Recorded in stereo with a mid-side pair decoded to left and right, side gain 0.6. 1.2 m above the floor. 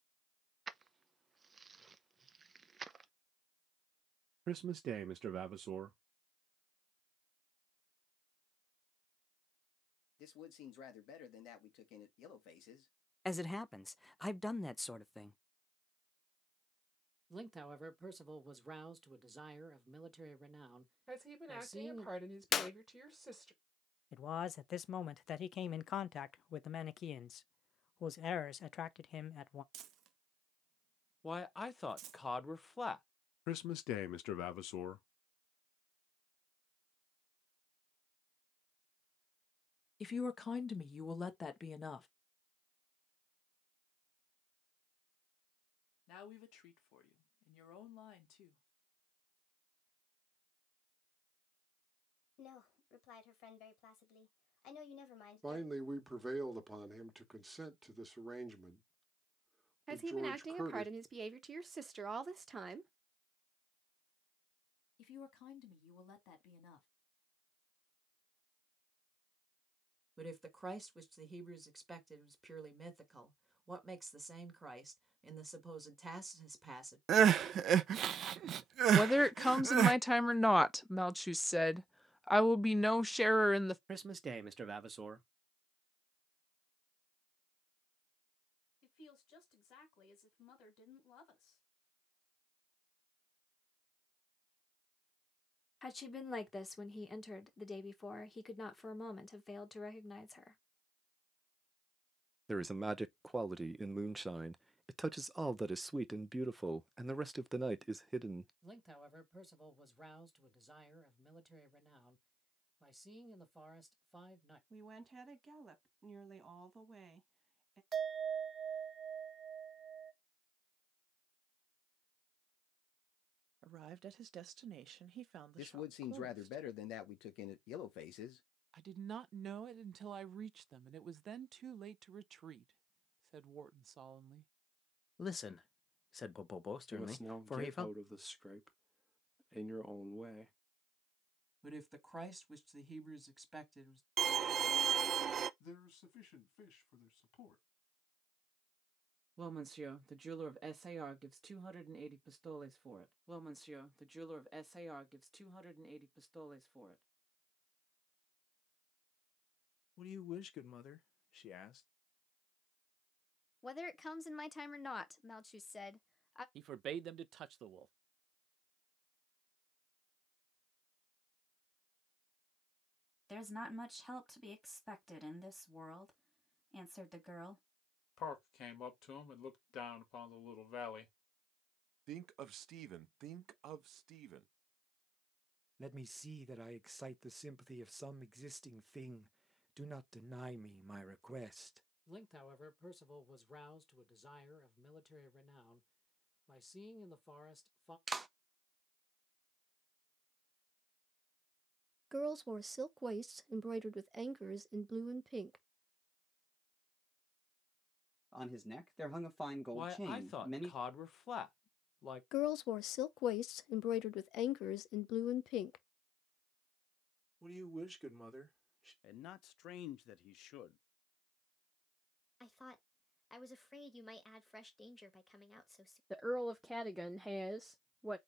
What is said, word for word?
Christmas Day, Mister Vavasor. This wood seems rather better than that we took in at Yellow Faces. As it happens, I've done that sort of thing. At length, however, Percival was roused to a desire of military renown. Has he been acting a part in his behavior to your sister? It was at this moment that he came in contact with the Manichaeans, whose errors attracted him at once. Why, I thought cod were flat. Christmas Day, Mister Vavasor. If you are kind to me, you will let that be enough. Now we've a treat for you, in your own line, too. No, replied her friend very placidly. I know you never mind. Finally, we prevailed upon him to consent to this arrangement. Has he been acting a part in his behavior to your sister all this time? If you are kind to me, you will let that be enough. But if the Christ which the Hebrews expected was purely mythical, what makes the same Christ in the supposed Tacitus passage? Whether it comes in my time or not, Malchus said, I will be no sharer in the... Christmas Day, Mister Vavasor. It feels just exactly as if Mother didn't love us. Had she been like this when he entered the day before, he could not for a moment have failed to recognize her. There is a magic quality in moonshine. It touches all that is sweet and beautiful, and the rest of the night is hidden. At length, however, Percival was roused to a desire of military renown by seeing in the forest five knights. We went at a gallop nearly all the way. Arrived at his destination, he found the This wood seems closed. rather better than that we took in at Yellow Faces. I did not know it until I reached them, and it was then too late to retreat, said Wharton solemnly. Listen, said Popopo sternly, now for he felt out of the scrape in your own way. But if the Christ which the Hebrews expected was... There is sufficient fish for their support. Well, monsieur, the jeweler of S A R gives two hundred and eighty pistoles for it. Well, monsieur, the jeweler of S A R gives two hundred and eighty pistoles for it. What do you wish, good mother? She asked. Whether it comes in my time or not, Malchus said. I he forbade them to touch the wolf. There's not much help to be expected in this world, answered the girl. Parker came up to him and looked down upon the little valley. Think of Stephen. Think of Stephen. Let me see that I excite the sympathy of some existing thing. Do not deny me my request. At length, however, Percival was roused to a desire of military renown by seeing in the forest... Girls wore silk waists embroidered with anchors in blue and pink. On his neck there hung a fine gold Why, chain. I thought Many... cod were flat, like... Girls wore silk waists embroidered with anchors in blue and pink. What do you wish, good mother? And not strange that he should. I thought... I was afraid you might add fresh danger by coming out so soon. The Earl of Cadogan has... what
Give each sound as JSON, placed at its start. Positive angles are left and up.
{"t": 0.7, "sound": "keys jangling", "azimuth_deg": -25, "distance_m": 0.6}
{"t": 4.5, "sound": "a man speaking", "azimuth_deg": -45, "distance_m": 0.6}
{"t": 10.2, "sound": "a man speaking", "azimuth_deg": 70, "distance_m": 1.5}
{"t": 13.2, "sound": "a man speaking", "azimuth_deg": 10, "distance_m": 0.6}
{"t": 17.3, "sound": "a man speaking", "azimuth_deg": -15, "distance_m": 1.4}
{"t": 21.1, "sound": "a woman speaking", "azimuth_deg": -5, "distance_m": 1.9}
{"t": 22.5, "sound": "a clap", "azimuth_deg": 45, "distance_m": 0.6}
{"t": 24.1, "sound": "a man speaking", "azimuth_deg": 50, "distance_m": 0.5}
{"t": 29.7, "sound": "crumpling", "azimuth_deg": -60, "distance_m": 0.8}
{"t": 31.2, "sound": "a man speaking", "azimuth_deg": 20, "distance_m": 0.8}
{"t": 33.5, "sound": "a man speaking", "azimuth_deg": 70, "distance_m": 0.5}
{"t": 40.0, "sound": "a woman speaking", "azimuth_deg": 30, "distance_m": 1.1}
{"t": 46.1, "sound": "a woman speaking", "azimuth_deg": 70, "distance_m": 1.6}
{"t": 52.4, "sound": "a woman speaking", "azimuth_deg": 70, "distance_m": 2.0}
{"t": 55.4, "sound": "a man speaking", "azimuth_deg": -5, "distance_m": 1.6}
{"t": 59.9, "sound": "a woman speaking", "azimuth_deg": -25, "distance_m": 1.2}
{"t": 65.0, "sound": "a woman speaking", "azimuth_deg": 70, "distance_m": 2.0}
{"t": 70.2, "sound": "a woman speaking", "azimuth_deg": -10, "distance_m": 2.0}
{"t": 77.1, "sound": "crying", "azimuth_deg": -45, "distance_m": 0.5}
{"t": 78.9, "sound": "a woman speaking", "azimuth_deg": 5, "distance_m": 0.5}
{"t": 83.9, "sound": "a man speaking", "azimuth_deg": -25, "distance_m": 1.0}
{"t": 88.8, "sound": "a woman speaking", "azimuth_deg": 65, "distance_m": 2.0}
{"t": 95.8, "sound": "a woman speaking", "azimuth_deg": 25, "distance_m": 1.5}
{"t": 102.5, "sound": "a man speaking", "azimuth_deg": -10, "distance_m": 0.7}
{"t": 108.6, "sound": "a man speaking", "azimuth_deg": -5, "distance_m": 2.0}
{"t": 114.7, "sound": "a woman speaking", "azimuth_deg": -25, "distance_m": 1.7}
{"t": 117.9, "sound": "a bell", "azimuth_deg": -30, "distance_m": 0.8}
{"t": 123.6, "sound": "a woman speaking", "azimuth_deg": -50, "distance_m": 0.9}
{"t": 125.6, "sound": "a man speaking", "azimuth_deg": 70, "distance_m": 0.5}
{"t": 128.7, "sound": "a woman speaking", "azimuth_deg": -40, "distance_m": 0.6}
{"t": 135.2, "sound": "a man speaking", "azimuth_deg": 30, "distance_m": 0.9}
{"t": 136.9, "sound": "a man speaking", "azimuth_deg": 5, "distance_m": 1.3}
{"t": 141.6, "sound": "a woman speaking", "azimuth_deg": -5, "distance_m": 2.0}
{"t": 144.2, "sound": "a violin", "azimuth_deg": -40, "distance_m": 0.6}
{"t": 145.6, "sound": "a man speaking", "azimuth_deg": 70, "distance_m": 2.0}
{"t": 149.4, "sound": "a woman speaking", "azimuth_deg": -25, "distance_m": 1.0}
{"t": 153.3, "sound": "a woman speaking", "azimuth_deg": -5, "distance_m": 1.4}
{"t": 160.0, "sound": "a man speaking", "azimuth_deg": 55, "distance_m": 0.9}
{"t": 163.6, "sound": "a woman speaking", "azimuth_deg": 20, "distance_m": 0.8}
{"t": 166.6, "sound": "a man speaking", "azimuth_deg": -50, "distance_m": 0.6}
{"t": 173.3, "sound": "a woman speaking", "azimuth_deg": 10, "distance_m": 1.9}
{"t": 178.2, "sound": "a man speaking", "azimuth_deg": 60, "distance_m": 1.8}
{"t": 182.1, "sound": "a man speaking", "azimuth_deg": -55, "distance_m": 0.8}
{"t": 185.8, "sound": "a man speaking", "azimuth_deg": -5, "distance_m": 0.9}
{"t": 192.1, "sound": "a man speaking", "azimuth_deg": 20, "distance_m": 1.6}
{"t": 198.1, "sound": "a clap", "azimuth_deg": -15, "distance_m": 0.6}
{"t": 202.1, "sound": "a woman speaking", "azimuth_deg": -15, "distance_m": 0.8}
{"t": 208.3, "sound": "a man speaking", "azimuth_deg": 5, "distance_m": 1.1}
{"t": 209.7, "sound": "a man speaking", "azimuth_deg": 45, "distance_m": 1.0}
{"t": 212.3, "sound": "a woman speaking", "azimuth_deg": 65, "distance_m": 0.6}
{"t": 217.4, "sound": "a man speaking", "azimuth_deg": -5, "distance_m": 1.7}
{"t": 219.0, "sound": "a man speaking", "azimuth_deg": 65, "distance_m": 0.6}
{"t": 222.4, "sound": "a woman speaking", "azimuth_deg": 20, "distance_m": 1.6}
{"t": 226.1, "sound": "a woman speaking", "azimuth_deg": 0, "distance_m": 0.6}